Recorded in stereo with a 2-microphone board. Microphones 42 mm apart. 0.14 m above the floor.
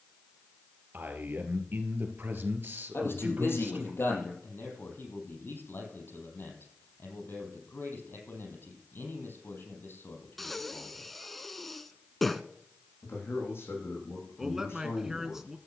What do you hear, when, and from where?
0.9 s a man speaking: 55° right (ahead or behind), 2.5 m
2.9 s a man speaking: 70° left (ahead or behind), 4.5 m
4.4 s a man speaking: 60° left (ahead or behind), 4 m
10.4 s breathing: centre (ahead or behind), 0.9 m
13.0 s a man speaking: 80° left, 7 m
14.4 s a man speaking: 10° right (ahead or behind), 1.2 m